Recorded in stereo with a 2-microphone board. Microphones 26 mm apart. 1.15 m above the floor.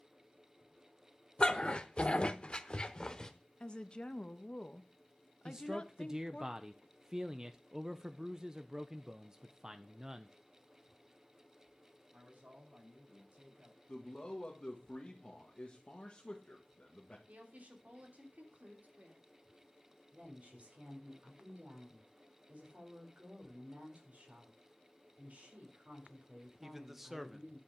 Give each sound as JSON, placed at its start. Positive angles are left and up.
{"t": 1.4, "sound": "a dog barking", "side_deg": 40, "distance_m": 1.2}
{"t": 3.6, "sound": "a woman speaking", "side_deg": 40, "distance_m": 1.0}
{"t": 5.5, "sound": "a man speaking", "side_deg": -25, "distance_m": 0.6}
{"t": 12.1, "sound": "a man speaking", "side_deg": -75, "distance_m": 8.5}
{"t": 13.9, "sound": "a man speaking", "side_deg": 45, "distance_m": 1.7}
{"t": 17.3, "sound": "a woman speaking", "side_deg": -70, "distance_m": 3.0}
{"t": 20.1, "sound": "a woman speaking", "side_deg": -65, "distance_m": 4.5}
{"t": 26.6, "sound": "a man speaking", "side_deg": -10, "distance_m": 1.1}